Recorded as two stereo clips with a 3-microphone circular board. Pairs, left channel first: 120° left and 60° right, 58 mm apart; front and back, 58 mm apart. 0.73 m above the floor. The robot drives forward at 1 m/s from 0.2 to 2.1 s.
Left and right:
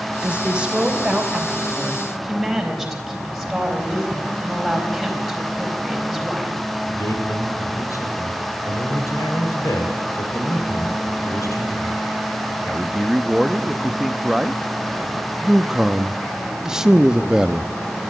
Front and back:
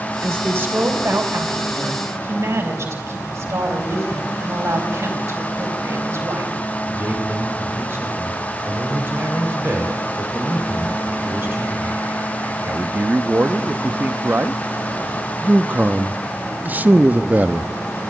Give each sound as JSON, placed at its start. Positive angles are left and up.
{"t": 0.2, "sound": "a woman speaking", "azimuth_deg": -125, "distance_m": 2.5}
{"t": 6.9, "sound": "a man speaking", "azimuth_deg": 135, "distance_m": 3.5}
{"t": 12.7, "sound": "a man speaking", "azimuth_deg": -140, "distance_m": 0.6}
{"t": 15.4, "sound": "a man speaking", "azimuth_deg": -135, "distance_m": 0.8}